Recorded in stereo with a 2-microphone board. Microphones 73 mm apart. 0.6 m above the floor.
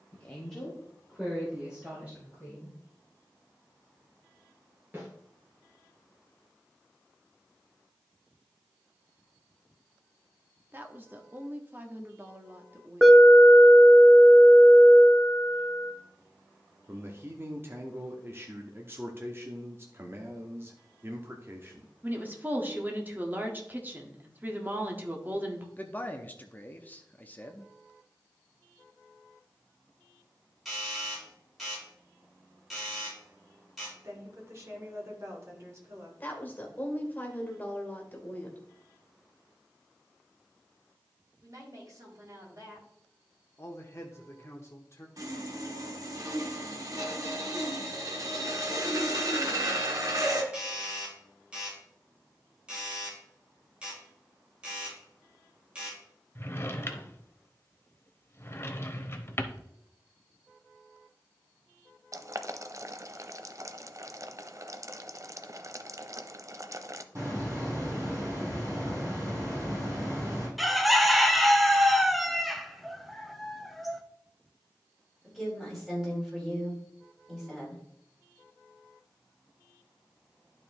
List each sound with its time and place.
0.1 s a woman speaking: 25° left (ahead or behind), 1.1 m; by 2.8 s 25° right (ahead or behind), 4 m
4.9 s a snare drum: 25° right (ahead or behind), 4.5 m
10.7 s a woman speaking: 30° right (ahead or behind), 0.9 m
13.0 s an alarm: centre (ahead or behind), 0.9 m
16.9 s a man speaking: 30° right (ahead or behind), 0.9 m
22.0 s a woman speaking: 25° right (ahead or behind), 1.3 m
25.8 s a man speaking: 25° left (ahead or behind), 0.7 m
30.6 s a doorbell: centre (ahead or behind), 3.5 m
34.0 s a woman speaking: 40° right (ahead or behind), 2.5 m
36.2 s a woman speaking: 25° left (ahead or behind), 2 m
41.4 s a woman speaking: 50° right (ahead or behind), 3 m
43.6 s a man speaking: 40° left (ahead or behind), 1.1 m
45.2 s sawing: 50° right (ahead or behind), 1.5 m
50.5 s a doorbell: 15° right (ahead or behind), 3 m
56.4 s a drawer: 35° left (ahead or behind), 0.7 m
62.1 s boiling: 45° right (ahead or behind), 0.5 m
67.2 s a hiss: 40° right (ahead or behind), 4.5 m
70.6 s a bird: centre (ahead or behind), 0.7 m
75.2 s a woman speaking: 5° right (ahead or behind), 4.5 m